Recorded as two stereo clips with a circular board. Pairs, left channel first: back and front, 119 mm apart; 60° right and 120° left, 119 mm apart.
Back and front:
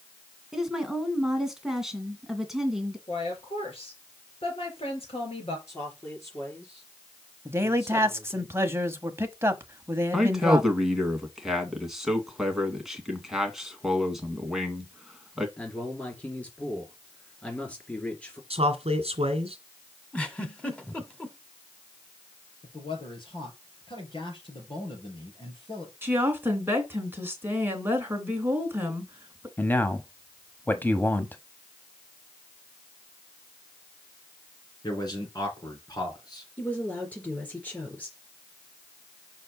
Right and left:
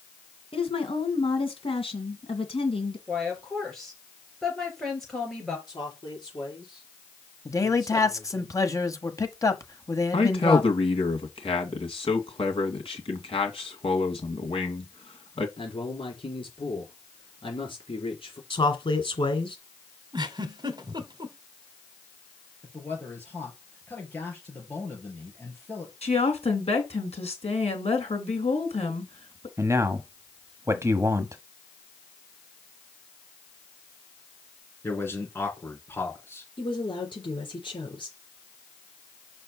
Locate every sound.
0.5 s a woman speaking: 85° right, 1.9 m
3.1 s a woman speaking: 145° right, 5 m
5.7 s a man speaking: 115° right, 4.5 m
7.5 s a man speaking: 40° right, 1.1 m
10.1 s a man speaking: 85° right, 2 m
15.6 s a man speaking: 100° right, 3 m
18.5 s a man speaking: 25° right, 2 m
20.1 s a giggle: 105° left, 1.3 m
22.6 s a man speaking: 135° right, 4.5 m
26.0 s a woman speaking: 70° right, 2.5 m
29.6 s a man speaking: 130° left, 1.0 m
34.8 s a man speaking: 130° right, 3.5 m
36.6 s a woman speaking: 105° right, 4 m